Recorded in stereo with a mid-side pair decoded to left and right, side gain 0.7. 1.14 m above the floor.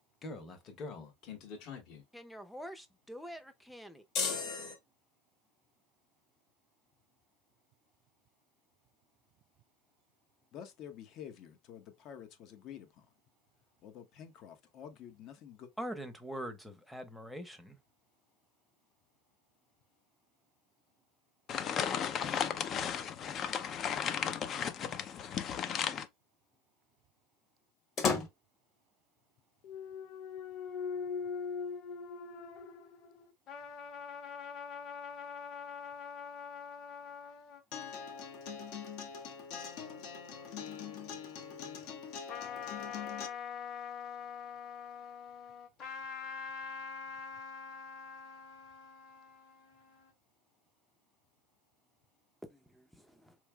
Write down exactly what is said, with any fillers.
Girl after girl came to the tribune. Can your horse do it, or can he? Thus their behavior toward the pirates was agreed upon, although Pencroft augured nothing good. Ardent words of admiration.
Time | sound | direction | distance
0.2 | a man speaking | 30° left | 1.1 m
2.1 | a woman speaking | 5° left | 0.6 m
4.2 | a chime | 50° left | 1.9 m
10.5 | a man speaking | 55° left | 0.9 m
15.8 | a man speaking | 5° left | 0.8 m
21.5 | crumpling | 45° left | 0.5 m
28.0 | a door slam | 45° left | 1.4 m
29.6 | a clunk | 60° left | 0.6 m
33.5 | a trumpet | 55° left | 1.4 m
37.7 | a guitar | 65° left | 1.0 m
42.3 | a trumpet | 45° left | 1.5 m
45.8 | a trumpet | 55° left | 1.7 m
52.4 | a finger snap | straight ahead | 0.5 m